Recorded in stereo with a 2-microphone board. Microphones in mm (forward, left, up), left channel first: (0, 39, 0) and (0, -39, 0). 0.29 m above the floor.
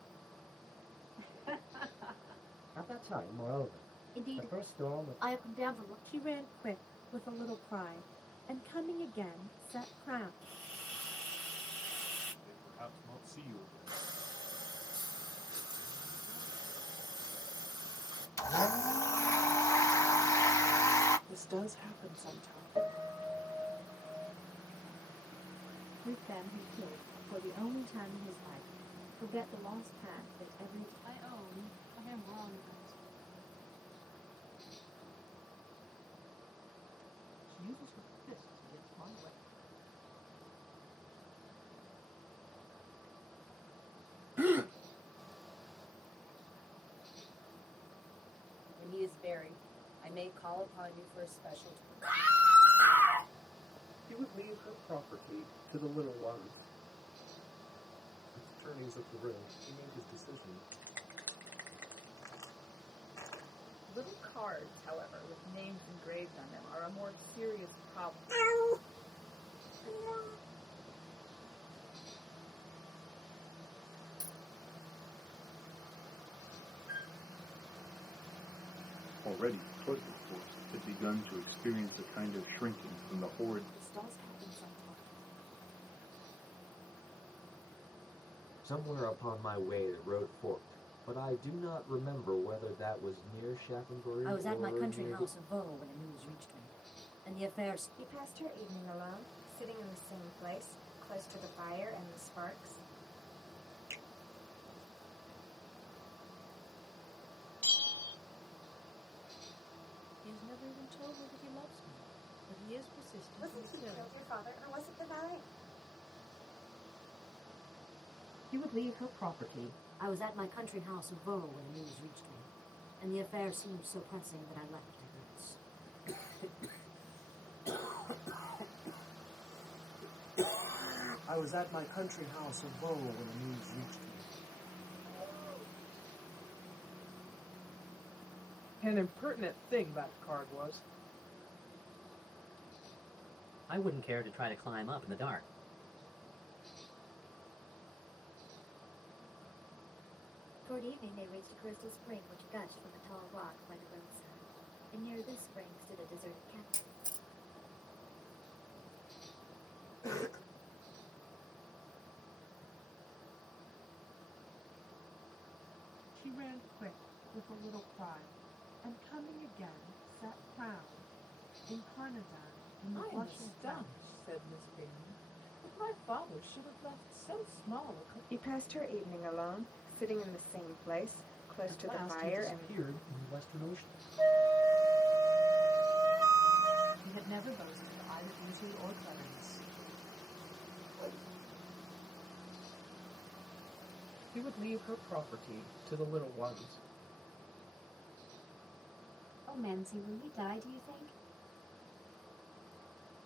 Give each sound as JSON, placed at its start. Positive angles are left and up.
{"t": 1.2, "sound": "laughter", "side_deg": -45, "distance_m": 1.8}
{"t": 2.8, "sound": "a man speaking", "side_deg": -20, "distance_m": 1.1}
{"t": 4.2, "sound": "a woman speaking", "side_deg": -5, "distance_m": 1.8}
{"t": 6.0, "sound": "a woman speaking", "side_deg": 25, "distance_m": 1.1}
{"t": 10.4, "sound": "a hiss", "side_deg": 5, "distance_m": 1.7}
{"t": 12.4, "sound": "a man speaking", "side_deg": 0, "distance_m": 1.7}
{"t": 13.9, "sound": "breathing", "side_deg": -70, "distance_m": 0.8}
{"t": 18.4, "sound": "a blender", "side_deg": 45, "distance_m": 0.5}
{"t": 21.3, "sound": "a woman speaking", "side_deg": -40, "distance_m": 1.7}
{"t": 22.8, "sound": "a piano", "side_deg": -70, "distance_m": 1.1}
{"t": 26.0, "sound": "a woman speaking", "side_deg": -35, "distance_m": 1.6}
{"t": 31.0, "sound": "a woman speaking", "side_deg": -40, "distance_m": 1.9}
{"t": 37.5, "sound": "a man speaking", "side_deg": -15, "distance_m": 2.5}
{"t": 44.4, "sound": "a gasp", "side_deg": -25, "distance_m": 0.6}
{"t": 48.8, "sound": "a woman speaking", "side_deg": -5, "distance_m": 1.4}
{"t": 52.0, "sound": "a scream", "side_deg": -25, "distance_m": 1.5}
{"t": 54.1, "sound": "a woman speaking", "side_deg": -25, "distance_m": 0.9}
{"t": 58.3, "sound": "a man speaking", "side_deg": 40, "distance_m": 1.2}
{"t": 60.7, "sound": "a finger snap", "side_deg": -25, "distance_m": 1.0}
{"t": 62.2, "sound": "a crack", "side_deg": 40, "distance_m": 1.6}
{"t": 63.9, "sound": "a woman speaking", "side_deg": 20, "distance_m": 1.0}
{"t": 68.3, "sound": "a cat meowing", "side_deg": 35, "distance_m": 0.8}
{"t": 74.2, "sound": "a dropped coin", "side_deg": -55, "distance_m": 1.2}
{"t": 76.9, "sound": "a flute", "side_deg": -25, "distance_m": 0.5}
{"t": 79.2, "sound": "a man speaking", "side_deg": 25, "distance_m": 1.0}
{"t": 83.7, "sound": "a woman speaking", "side_deg": -5, "distance_m": 1.8}
{"t": 88.6, "sound": "a man speaking", "side_deg": 50, "distance_m": 1.7}
{"t": 94.2, "sound": "a woman speaking", "side_deg": 0, "distance_m": 1.3}
{"t": 98.0, "sound": "a woman speaking", "side_deg": -35, "distance_m": 1.5}
{"t": 103.9, "sound": "a finger snap", "side_deg": -40, "distance_m": 1.0}
{"t": 107.6, "sound": "a bell", "side_deg": 20, "distance_m": 1.2}
{"t": 110.2, "sound": "a woman speaking", "side_deg": -5, "distance_m": 0.9}
{"t": 113.4, "sound": "a woman speaking", "side_deg": 35, "distance_m": 1.9}
{"t": 118.5, "sound": "a woman speaking", "side_deg": -20, "distance_m": 2.0}
{"t": 120.0, "sound": "a woman speaking", "side_deg": -25, "distance_m": 2.0}
{"t": 126.1, "sound": "a cough", "side_deg": 40, "distance_m": 1.3}
{"t": 131.3, "sound": "a woman speaking", "side_deg": 40, "distance_m": 1.6}
{"t": 135.1, "sound": "a bird", "side_deg": -25, "distance_m": 1.7}
{"t": 138.8, "sound": "a woman speaking", "side_deg": 20, "distance_m": 1.0}
{"t": 143.7, "sound": "a man speaking", "side_deg": -30, "distance_m": 1.5}
{"t": 150.7, "sound": "a woman speaking", "side_deg": 20, "distance_m": 1.5}
{"t": 156.7, "sound": "a camera shutter", "side_deg": -75, "distance_m": 1.0}
{"t": 160.0, "sound": "a cough", "side_deg": 50, "distance_m": 1.2}
{"t": 166.2, "sound": "a woman speaking", "side_deg": 15, "distance_m": 1.8}
{"t": 172.9, "sound": "a woman speaking", "side_deg": 30, "distance_m": 1.4}
{"t": 178.3, "sound": "a woman speaking", "side_deg": 15, "distance_m": 0.9}
{"t": 181.7, "sound": "a man speaking", "side_deg": 15, "distance_m": 1.5}
{"t": 184.2, "sound": "a flute", "side_deg": -40, "distance_m": 0.7}
{"t": 187.0, "sound": "a woman speaking", "side_deg": -40, "distance_m": 1.6}
{"t": 191.0, "sound": "a whoosh", "side_deg": -55, "distance_m": 0.5}
{"t": 194.3, "sound": "a woman speaking", "side_deg": -5, "distance_m": 1.2}
{"t": 199.5, "sound": "a woman speaking", "side_deg": -40, "distance_m": 1.8}